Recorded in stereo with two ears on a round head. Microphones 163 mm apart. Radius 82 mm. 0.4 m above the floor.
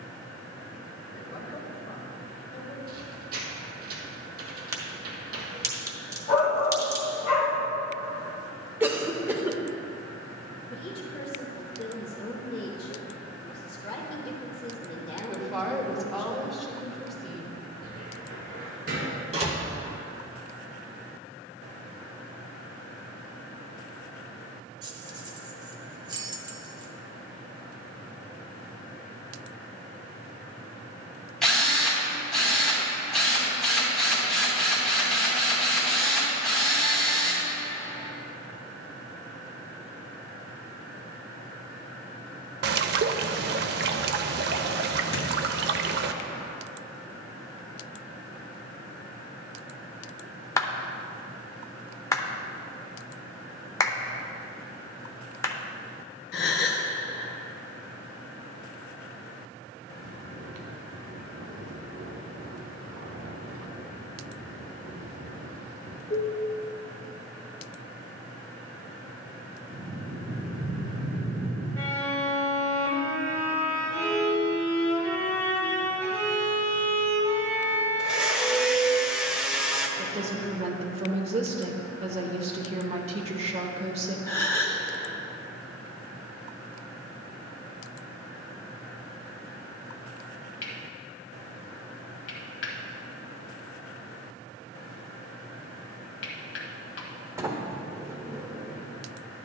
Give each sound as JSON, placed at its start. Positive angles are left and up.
{"t": 1.1, "sound": "a man speaking", "side_deg": 40, "distance_m": 3.5}
{"t": 2.9, "sound": "a squeak", "side_deg": -55, "distance_m": 1.3}
{"t": 4.7, "sound": "a crack", "side_deg": -15, "distance_m": 1.2}
{"t": 6.3, "sound": "a shout", "side_deg": 45, "distance_m": 1.9}
{"t": 8.8, "sound": "a cough", "side_deg": -10, "distance_m": 0.8}
{"t": 10.7, "sound": "a woman speaking", "side_deg": 30, "distance_m": 1.0}
{"t": 15.3, "sound": "a woman speaking", "side_deg": 0, "distance_m": 1.5}
{"t": 17.8, "sound": "a cupboard door", "side_deg": -50, "distance_m": 1.8}
{"t": 19.3, "sound": "a door slam", "side_deg": -35, "distance_m": 2.0}
{"t": 24.8, "sound": "keys jangling", "side_deg": -25, "distance_m": 0.8}
{"t": 31.4, "sound": "a drill", "side_deg": 5, "distance_m": 2.5}
{"t": 42.6, "sound": "a bird", "side_deg": -60, "distance_m": 0.5}
{"t": 45.1, "sound": "a thud", "side_deg": 65, "distance_m": 1.4}
{"t": 50.6, "sound": "a clap", "side_deg": 20, "distance_m": 0.6}
{"t": 56.3, "sound": "a gasp", "side_deg": 60, "distance_m": 1.5}
{"t": 59.9, "sound": "snoring", "side_deg": -80, "distance_m": 1.1}
{"t": 66.1, "sound": "dishes clattering", "side_deg": 40, "distance_m": 1.4}
{"t": 69.7, "sound": "breathing", "side_deg": -50, "distance_m": 3.0}
{"t": 71.8, "sound": "a violin", "side_deg": 15, "distance_m": 2.0}
{"t": 78.0, "sound": "a blender", "side_deg": -5, "distance_m": 0.8}
{"t": 80.0, "sound": "a woman speaking", "side_deg": -35, "distance_m": 1.0}
{"t": 84.3, "sound": "a gasp", "side_deg": 15, "distance_m": 1.5}
{"t": 90.6, "sound": "cutlery clinking", "side_deg": 70, "distance_m": 1.5}
{"t": 97.4, "sound": "a sliding door", "side_deg": -15, "distance_m": 1.2}